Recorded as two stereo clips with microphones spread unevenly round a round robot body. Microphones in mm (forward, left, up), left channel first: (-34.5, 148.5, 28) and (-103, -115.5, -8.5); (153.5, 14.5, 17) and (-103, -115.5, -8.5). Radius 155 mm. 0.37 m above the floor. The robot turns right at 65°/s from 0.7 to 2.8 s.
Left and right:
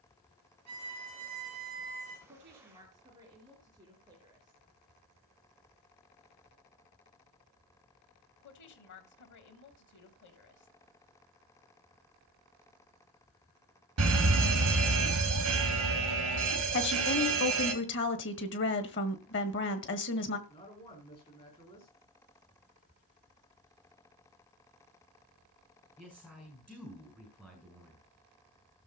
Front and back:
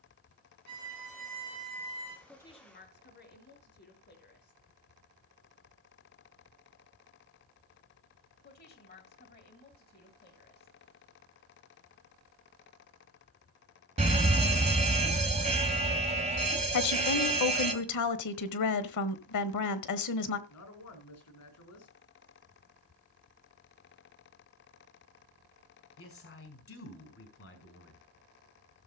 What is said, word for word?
Quotation marks cover a multitude of plagiarists. Quotation marks cover a multitude of plagiarists. Had she any open brutality to dread from Van Brandt as soon as my... Not a one, Mister Naturalist. Yes, I do, replied the woman.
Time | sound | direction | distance
0.7 | a violin | 125° right | 8 m
2.3 | a woman speaking | 60° right | 5 m
8.4 | a woman speaking | 85° left | 2.5 m
14.0 | a fire alarm | 90° right | 3 m
16.7 | a woman speaking | 25° left | 1.6 m
20.5 | a man speaking | straight ahead | 4.5 m
26.0 | a man speaking | 15° right | 5.5 m